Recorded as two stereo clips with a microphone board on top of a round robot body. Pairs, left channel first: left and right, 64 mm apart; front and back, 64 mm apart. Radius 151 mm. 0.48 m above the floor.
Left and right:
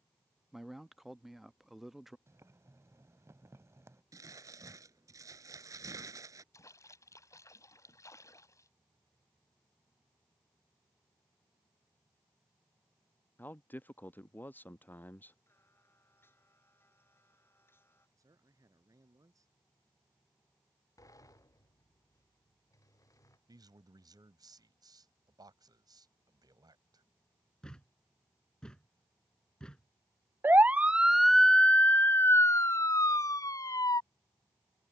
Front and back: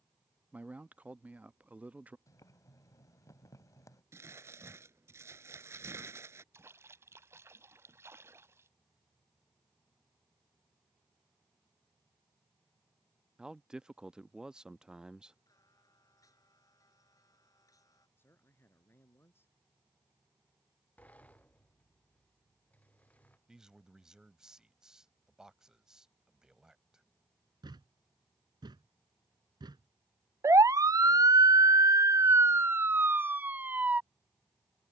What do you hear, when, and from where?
0.5 s a man speaking: 170° right
2.3 s boiling: 40° right
4.1 s crumpling: 130° right
6.5 s a splash: 130° left
13.4 s a man speaking: 110° left
15.5 s singing: 35° left
18.2 s a man speaking: 55° right
21.0 s a sliding door: 65° left
23.5 s a man speaking: 100° right
27.6 s a thud: 170° left
30.4 s a siren: 145° right; by 34.0 s 115° left